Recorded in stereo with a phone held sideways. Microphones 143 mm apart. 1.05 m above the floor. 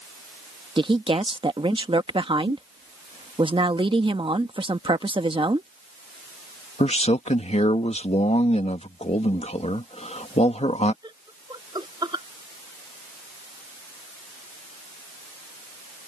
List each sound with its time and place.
0.8 s a woman speaking: 35° right (ahead or behind)
6.8 s a man speaking: 50° left (ahead or behind)
11.0 s laughter: 30° right (ahead or behind)